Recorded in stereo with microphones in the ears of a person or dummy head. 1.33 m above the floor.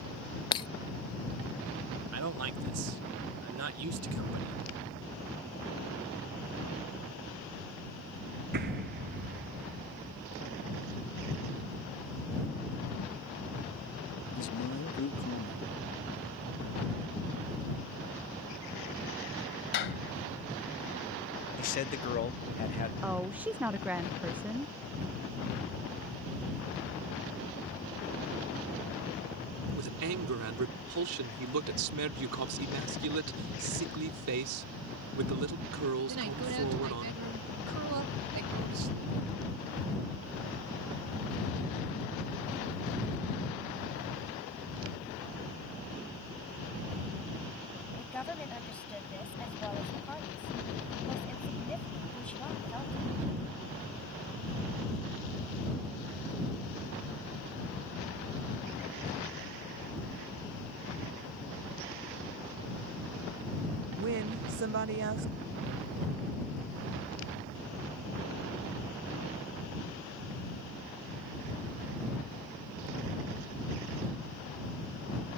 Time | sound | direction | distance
0.5 | breaking glass | 25° left (ahead or behind) | ?
2.1 | a man speaking | 70° right (ahead or behind) | ?
8.5 | an explosion | 50° right (ahead or behind) | ?
14.3 | a man speaking | 55° left (ahead or behind) | ?
19.7 | a clap | 65° left (ahead or behind) | ?
21.6 | a man speaking | 35° left (ahead or behind) | ?
23.0 | a woman speaking | 10° right (ahead or behind) | ?
29.8 | a man speaking | 80° right | ?
36.1 | a woman speaking | 75° right (ahead or behind) | ?
48.0 | a woman speaking | 10° left (ahead or behind) | ?
64.0 | a woman speaking | 60° right (ahead or behind) | ?